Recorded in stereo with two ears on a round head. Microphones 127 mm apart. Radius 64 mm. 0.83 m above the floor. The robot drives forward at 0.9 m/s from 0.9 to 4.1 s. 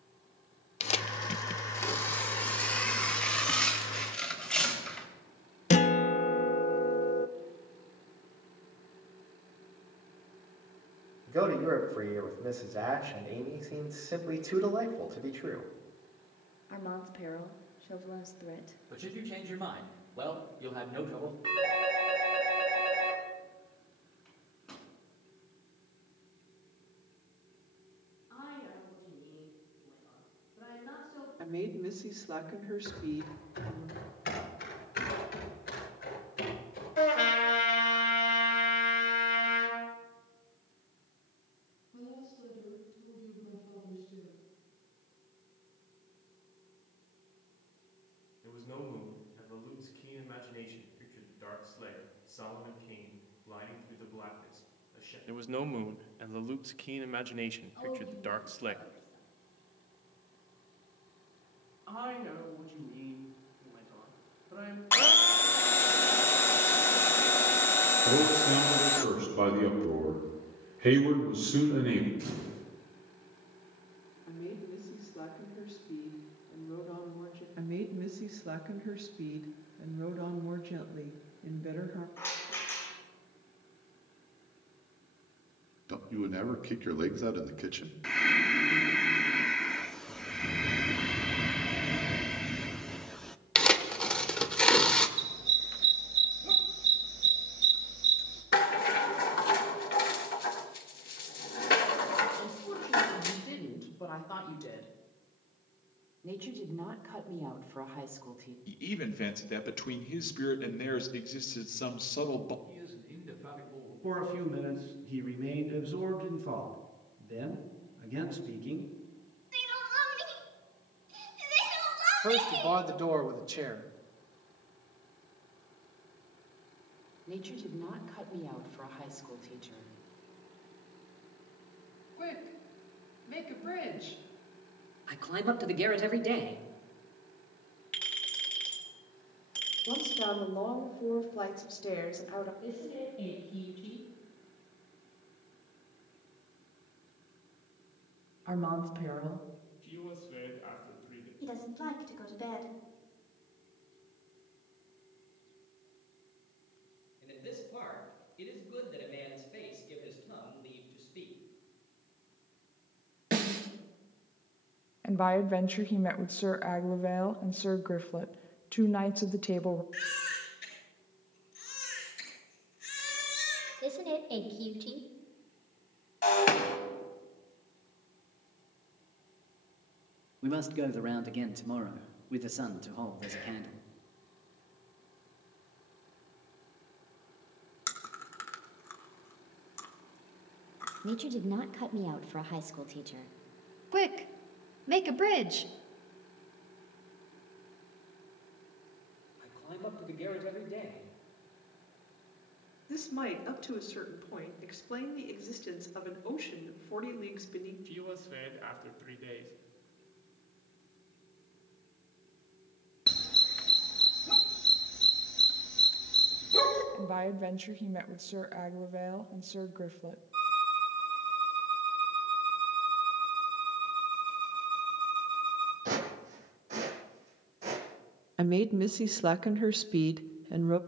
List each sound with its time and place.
0.8 s tearing paper: 45° left (ahead or behind), 0.6 m; by 5.1 s 5° left (ahead or behind), 3.5 m
5.7 s a guitar: 50° left (ahead or behind), 0.5 m
11.3 s a man speaking: 25° right (ahead or behind), 4 m
16.7 s a woman speaking: 55° left (ahead or behind), 1.3 m
18.9 s a man speaking: 25° right (ahead or behind), 5 m
21.4 s a phone ringing: 35° right (ahead or behind), 8 m
24.2 s a microwave: 5° left (ahead or behind), 9 m
28.3 s a woman speaking: 20° left (ahead or behind), 7.5 m
31.4 s a woman speaking: 30° right (ahead or behind), 2 m
32.9 s running footsteps: 85° left, 6.5 m; by 36.9 s 70° left (ahead or behind), 11 m
37.0 s a trumpet: 65° left (ahead or behind), 4.5 m
41.9 s a woman speaking: 80° left, 8.5 m
48.4 s a man speaking: 25° left (ahead or behind), 8.5 m
55.3 s a man speaking: 50° right (ahead or behind), 0.7 m
57.8 s a woman speaking: 80° left, 6.5 m
61.9 s a woman speaking: 25° right (ahead or behind), 9.5 m
64.9 s a blender: 15° left (ahead or behind), 0.5 m
68.0 s a man speaking: 70° right (ahead or behind), 2.5 m
72.2 s a camera shutter: 75° right (ahead or behind), 6.5 m
74.3 s a woman speaking: 35° left (ahead or behind), 1.8 m
77.6 s a woman speaking: 70° right (ahead or behind), 1.1 m
82.2 s a rattle: 15° left (ahead or behind), 7 m
85.9 s a man speaking: 55° right (ahead or behind), 1.5 m
88.0 s breathing: 5° left (ahead or behind), 0.6 m
93.5 s tearing paper: 5° left (ahead or behind), 1.1 m
95.2 s a dog barking: 50° right (ahead or behind), 3 m
98.5 s a rattle: 65° left (ahead or behind), 1.8 m
102.4 s a woman speaking: 25° left (ahead or behind), 4 m
106.2 s a woman speaking: 15° right (ahead or behind), 2 m
108.7 s a man speaking: 60° left (ahead or behind), 1.3 m
112.7 s a man speaking: 10° right (ahead or behind), 8 m
114.0 s a man speaking: 65° right (ahead or behind), 7 m
119.5 s crying: 60° right (ahead or behind), 6 m
122.2 s a man speaking: 25° right (ahead or behind), 1.4 m
127.3 s a woman speaking: 5° right (ahead or behind), 3 m
132.2 s a woman speaking: 65° left (ahead or behind), 3.5 m
135.1 s a man speaking: 65° right (ahead or behind), 1.8 m
137.9 s a clink: 10° left (ahead or behind), 3 m
139.9 s a woman speaking: 35° left (ahead or behind), 3 m
142.6 s a woman speaking: 50° left (ahead or behind), 5 m
148.4 s a woman speaking: 50° right (ahead or behind), 3.5 m
149.8 s a woman speaking: 45° left (ahead or behind), 6 m
151.4 s a woman speaking: 30° left (ahead or behind), 4 m
157.2 s a man speaking: 80° left, 10 m
163.3 s a snare drum: 65° right (ahead or behind), 2.5 m
165.0 s a woman speaking: 10° left (ahead or behind), 0.7 m
169.9 s a baby crying: 85° left, 9 m
173.8 s a woman speaking: 30° right (ahead or behind), 2.5 m
176.2 s breaking glass: 55° left (ahead or behind), 1.4 m
180.4 s a man speaking: 45° right (ahead or behind), 1.3 m
183.2 s whispering: 75° left (ahead or behind), 5 m
187.9 s chewing: 20° left (ahead or behind), 1.1 m
191.0 s a woman speaking: 45° right (ahead or behind), 0.8 m
193.9 s a woman speaking: 50° right (ahead or behind), 0.8 m
199.4 s a man speaking: 55° left (ahead or behind), 4 m
202.9 s a woman speaking: 65° left (ahead or behind), 1.9 m
207.8 s a woman speaking: 80° right, 2.5 m
213.1 s a dog barking: 5° left (ahead or behind), 3 m
216.9 s a woman speaking: 45° right (ahead or behind), 0.7 m
220.3 s a violin: 35° right (ahead or behind), 4.5 m
225.8 s footsteps: 60° right (ahead or behind), 1.9 m; by 227.9 s 45° right (ahead or behind), 2.5 m
228.4 s a woman speaking: 35° right (ahead or behind), 0.5 m